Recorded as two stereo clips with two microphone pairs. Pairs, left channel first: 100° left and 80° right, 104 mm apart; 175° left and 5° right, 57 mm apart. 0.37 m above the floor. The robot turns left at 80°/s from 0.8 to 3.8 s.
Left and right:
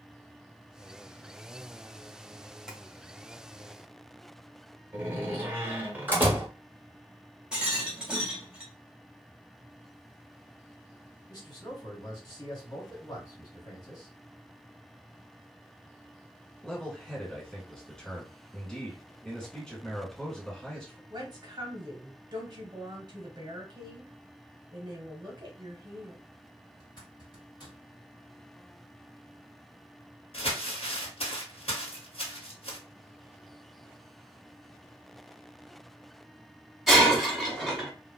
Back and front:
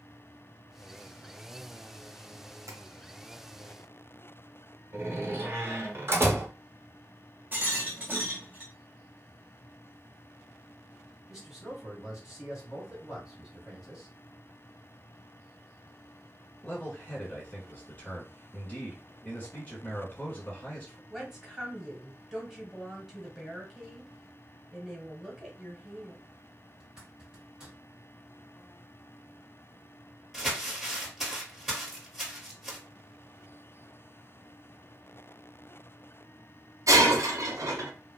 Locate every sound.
2.7 s tapping: 5° left, 0.6 m; by 2.8 s 5° right, 0.6 m
4.9 s a door slam: 15° right, 1.1 m
7.5 s a rattle: 5° right, 0.9 m
11.3 s a man speaking: 70° left, 2 m
16.6 s a man speaking: 170° left, 1.4 m
21.1 s a woman speaking: 85° right, 1.2 m
26.8 s a zipper: 70° left, 1.2 m
30.3 s crumpling: 80° left, 1.3 m
36.9 s breaking glass: 5° left, 0.9 m